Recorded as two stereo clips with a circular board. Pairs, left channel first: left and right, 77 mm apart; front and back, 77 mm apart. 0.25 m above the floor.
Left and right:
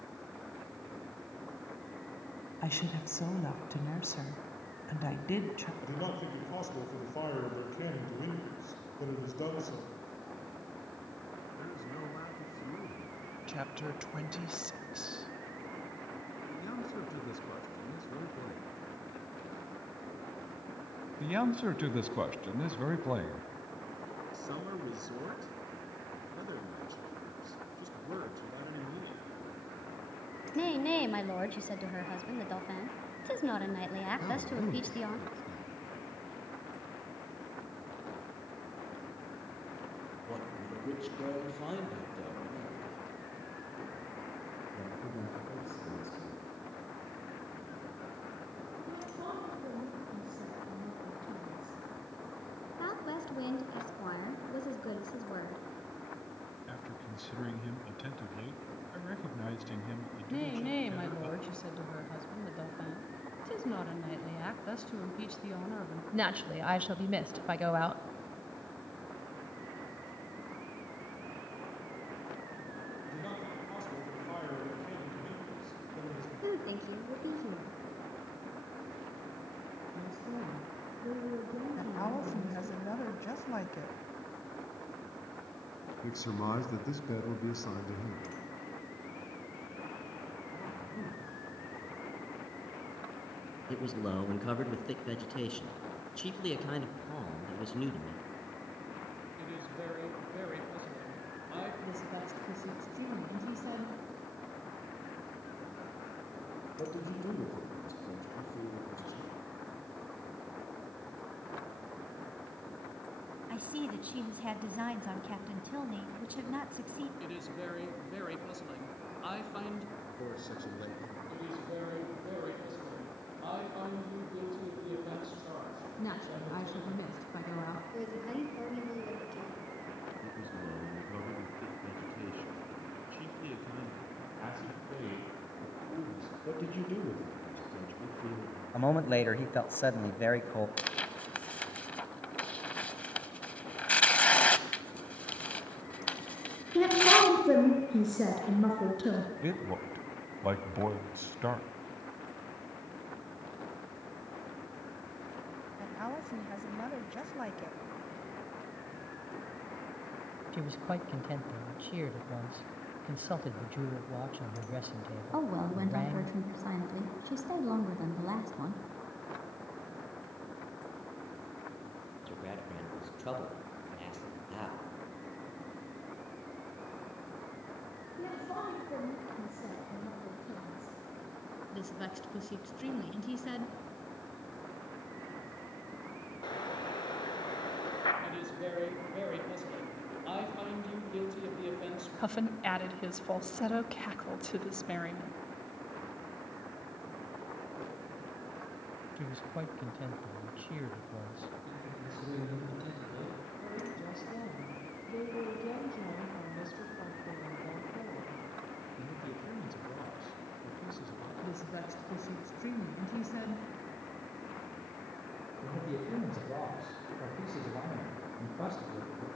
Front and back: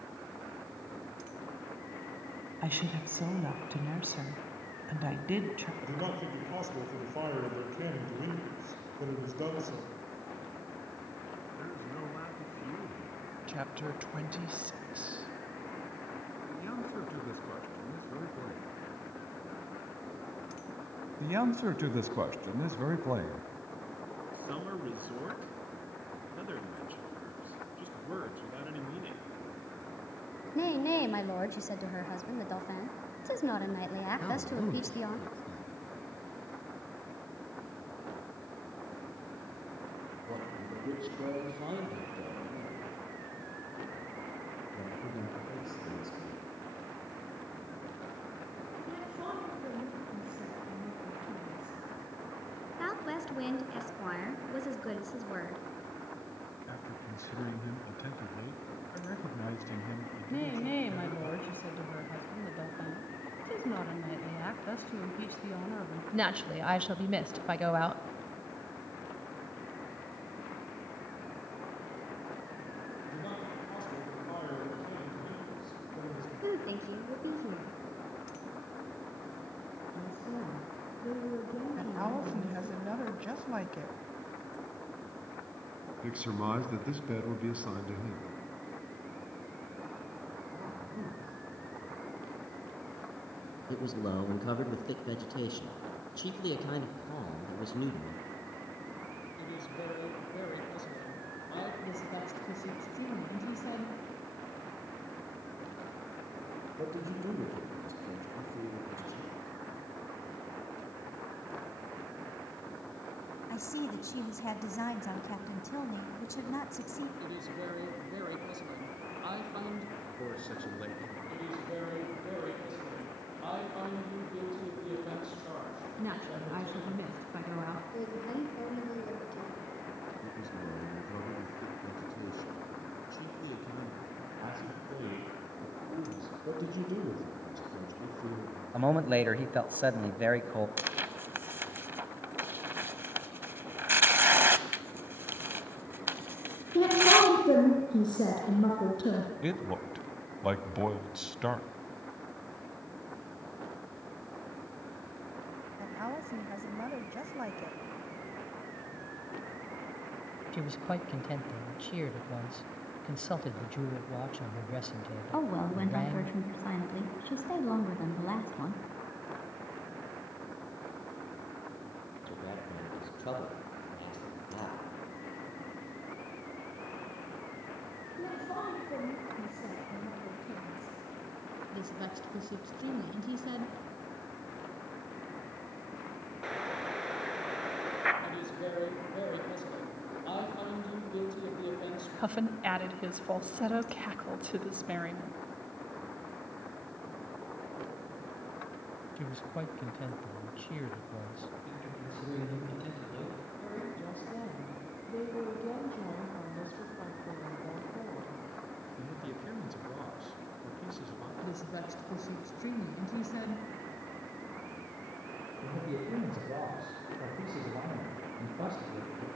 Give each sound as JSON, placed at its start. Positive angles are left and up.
{"t": 2.6, "sound": "a woman speaking", "azimuth_deg": 130, "distance_m": 2.0}
{"t": 5.8, "sound": "a man speaking", "azimuth_deg": 135, "distance_m": 6.0}
{"t": 11.6, "sound": "a man speaking", "azimuth_deg": 60, "distance_m": 2.5}
{"t": 13.5, "sound": "a woman speaking", "azimuth_deg": -150, "distance_m": 1.0}
{"t": 16.5, "sound": "a man speaking", "azimuth_deg": 60, "distance_m": 2.5}
{"t": 21.2, "sound": "a man speaking", "azimuth_deg": -155, "distance_m": 1.3}
{"t": 24.3, "sound": "a man speaking", "azimuth_deg": -115, "distance_m": 2.5}
{"t": 30.6, "sound": "a woman speaking", "azimuth_deg": 25, "distance_m": 1.5}
{"t": 34.2, "sound": "a man speaking", "azimuth_deg": 75, "distance_m": 2.5}
{"t": 40.3, "sound": "a man speaking", "azimuth_deg": 180, "distance_m": 7.5}
{"t": 44.7, "sound": "a man speaking", "azimuth_deg": 35, "distance_m": 4.5}
{"t": 48.9, "sound": "a woman speaking", "azimuth_deg": -105, "distance_m": 4.0}
{"t": 52.8, "sound": "a woman speaking", "azimuth_deg": 90, "distance_m": 3.0}
{"t": 56.7, "sound": "a man speaking", "azimuth_deg": 0, "distance_m": 1.2}
{"t": 60.3, "sound": "a woman speaking", "azimuth_deg": 30, "distance_m": 1.7}
{"t": 66.1, "sound": "a woman speaking", "azimuth_deg": -130, "distance_m": 1.3}
{"t": 73.1, "sound": "a man speaking", "azimuth_deg": 10, "distance_m": 9.5}
{"t": 76.4, "sound": "a woman speaking", "azimuth_deg": -130, "distance_m": 2.5}
{"t": 79.9, "sound": "a woman speaking", "azimuth_deg": -55, "distance_m": 4.0}
{"t": 81.8, "sound": "a woman speaking", "azimuth_deg": 115, "distance_m": 1.7}
{"t": 86.0, "sound": "a man speaking", "azimuth_deg": 115, "distance_m": 2.5}
{"t": 90.5, "sound": "a man speaking", "azimuth_deg": 140, "distance_m": 7.5}
{"t": 93.7, "sound": "a man speaking", "azimuth_deg": 10, "distance_m": 2.5}
{"t": 99.4, "sound": "a woman speaking", "azimuth_deg": -20, "distance_m": 4.0}
{"t": 101.8, "sound": "a woman speaking", "azimuth_deg": -40, "distance_m": 5.5}
{"t": 106.8, "sound": "a man speaking", "azimuth_deg": 135, "distance_m": 7.5}
{"t": 113.5, "sound": "a woman speaking", "azimuth_deg": -25, "distance_m": 2.0}
{"t": 117.2, "sound": "a woman speaking", "azimuth_deg": 180, "distance_m": 3.0}
{"t": 120.0, "sound": "a man speaking", "azimuth_deg": 75, "distance_m": 3.5}
{"t": 121.3, "sound": "a woman speaking", "azimuth_deg": -100, "distance_m": 8.0}
{"t": 126.0, "sound": "a woman speaking", "azimuth_deg": 130, "distance_m": 2.5}
{"t": 127.9, "sound": "a woman speaking", "azimuth_deg": 5, "distance_m": 6.0}
{"t": 130.2, "sound": "a man speaking", "azimuth_deg": -25, "distance_m": 3.0}
{"t": 134.4, "sound": "a man speaking", "azimuth_deg": -165, "distance_m": 8.5}
{"t": 136.4, "sound": "a man speaking", "azimuth_deg": 160, "distance_m": 6.5}
{"t": 138.7, "sound": "a man speaking", "azimuth_deg": 135, "distance_m": 1.1}
{"t": 140.8, "sound": "tearing paper", "azimuth_deg": 150, "distance_m": 0.9}
{"t": 146.8, "sound": "a woman speaking", "azimuth_deg": 0, "distance_m": 4.5}
{"t": 149.4, "sound": "a man speaking", "azimuth_deg": -105, "distance_m": 1.1}
{"t": 155.8, "sound": "a woman speaking", "azimuth_deg": -160, "distance_m": 1.1}
{"t": 160.5, "sound": "a man speaking", "azimuth_deg": -55, "distance_m": 1.1}
{"t": 165.3, "sound": "a woman speaking", "azimuth_deg": -55, "distance_m": 2.5}
{"t": 172.3, "sound": "a man speaking", "azimuth_deg": -5, "distance_m": 6.0}
{"t": 178.2, "sound": "a woman speaking", "azimuth_deg": 35, "distance_m": 4.5}
{"t": 181.7, "sound": "a woman speaking", "azimuth_deg": 175, "distance_m": 3.0}
{"t": 186.4, "sound": "an explosion", "azimuth_deg": 100, "distance_m": 3.0}
{"t": 188.2, "sound": "a woman speaking", "azimuth_deg": -10, "distance_m": 7.0}
{"t": 192.2, "sound": "a woman speaking", "azimuth_deg": 150, "distance_m": 1.1}
{"t": 199.2, "sound": "a man speaking", "azimuth_deg": -50, "distance_m": 1.2}
{"t": 201.7, "sound": "a man speaking", "azimuth_deg": -70, "distance_m": 8.0}
{"t": 204.0, "sound": "a woman speaking", "azimuth_deg": 70, "distance_m": 7.5}
{"t": 209.0, "sound": "a man speaking", "azimuth_deg": 95, "distance_m": 3.5}
{"t": 211.4, "sound": "a woman speaking", "azimuth_deg": 40, "distance_m": 4.0}
{"t": 215.6, "sound": "a man speaking", "azimuth_deg": 180, "distance_m": 6.5}